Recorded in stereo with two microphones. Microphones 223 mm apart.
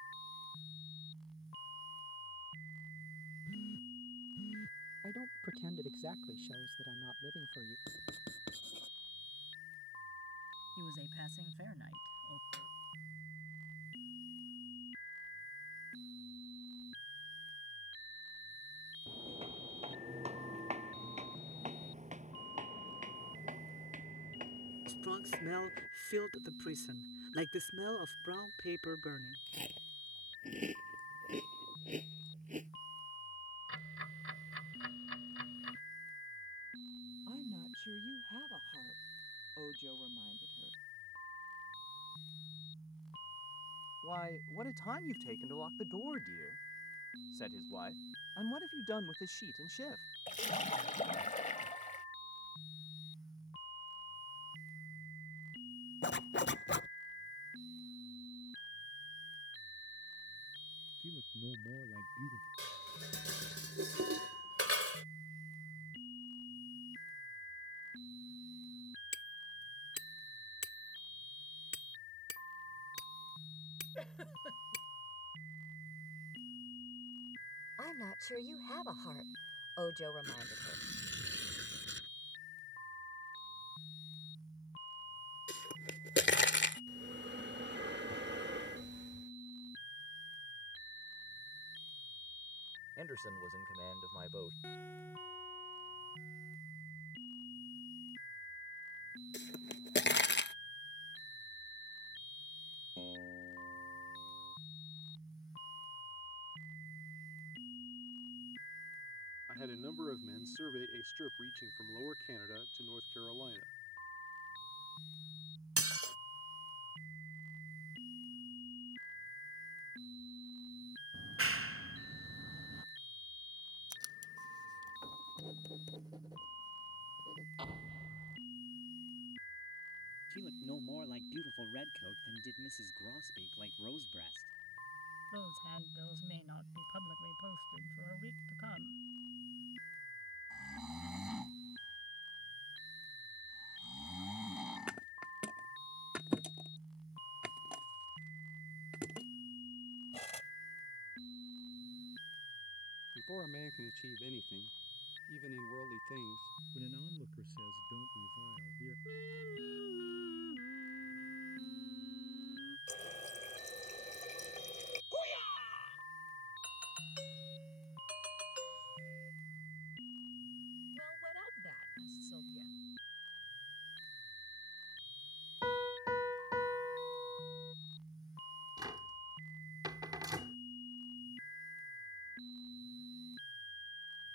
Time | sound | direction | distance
3.5 | a phone buzzing | 70° left (ahead or behind) | ?
5.0 | a man speaking | 25° right (ahead or behind) | ?
7.9 | writing | 55° left (ahead or behind) | ?
10.8 | a man speaking | 80° right | ?
12.5 | a snare drum | 50° right (ahead or behind) | ?
19.1 | footsteps | 25° right (ahead or behind) | ?
24.9 | a man speaking | 70° right (ahead or behind) | ?
29.5 | chewing | 35° right (ahead or behind) | ?
33.7 | ticking | 80° right | ?
37.3 | a woman speaking | 25° right (ahead or behind) | ?
44.0 | a man speaking | 15° left (ahead or behind) | ?
50.3 | a splash | 35° left (ahead or behind) | ?
56.0 | a zipper | 55° left (ahead or behind) | ?
61.0 | a man speaking | 45° right (ahead or behind) | ?
62.6 | dishes clattering | 85° right | ?
69.1 | hammering | 85° left | ?
74.0 | a giggle | 5° left (ahead or behind) | ?
77.8 | a woman speaking | 15° left (ahead or behind) | ?
80.2 | tearing paper | 55° right (ahead or behind) | ?
85.5 | a pop | 55° left (ahead or behind) | ?
86.9 | breathing | 55° right (ahead or behind) | ?
93.0 | a man speaking | 15° right (ahead or behind) | ?
94.6 | a guitar | 10° left (ahead or behind) | ?
99.3 | a pop | 55° left (ahead or behind) | ?
103.0 | a guitar | 40° right (ahead or behind) | ?
109.5 | a man speaking | 10° right (ahead or behind) | ?
115.8 | dishes clattering | 90° right | ?
121.1 | a clap | 70° right (ahead or behind) | ?
123.9 | writing | 20° right (ahead or behind) | ?
127.6 | an explosion | 25° right (ahead or behind) | ?
130.3 | a man speaking | 45° left (ahead or behind) | ?
135.3 | a woman speaking | 80° right | ?
140.5 | snoring | 5° right (ahead or behind) | ?
144.9 | a thud | 5° right (ahead or behind) | ?
150.1 | cutlery clinking | 30° left (ahead or behind) | ?
153.2 | a man speaking | 35° left (ahead or behind) | ?
156.7 | a man speaking | 45° right (ahead or behind) | ?
159.1 | singing | 75° left (ahead or behind) | ?
162.9 | a running tap | 35° left (ahead or behind) | ?
165.1 | a shout | 30° left (ahead or behind) | ?
166.6 | a doorbell | 5° right (ahead or behind) | ?
170.9 | a woman speaking | 80° right | ?
175.6 | a piano | 15° right (ahead or behind) | ?
178.8 | a cupboard door | 20° right (ahead or behind) | ?